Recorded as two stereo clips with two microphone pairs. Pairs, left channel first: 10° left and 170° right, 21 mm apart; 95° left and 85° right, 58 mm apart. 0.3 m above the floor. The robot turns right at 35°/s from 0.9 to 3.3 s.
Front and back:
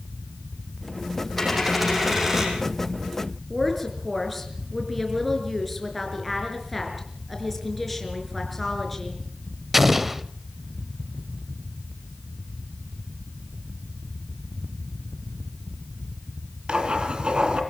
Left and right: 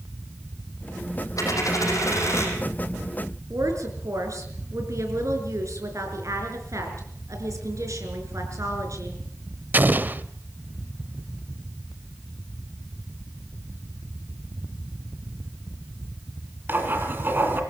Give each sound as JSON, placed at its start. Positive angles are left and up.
{"t": 1.4, "sound": "a dropped coin", "azimuth_deg": 95, "distance_m": 6.5}
{"t": 3.5, "sound": "a woman speaking", "azimuth_deg": -70, "distance_m": 5.5}
{"t": 9.7, "sound": "an explosion", "azimuth_deg": -95, "distance_m": 0.7}
{"t": 16.7, "sound": "writing", "azimuth_deg": -130, "distance_m": 3.0}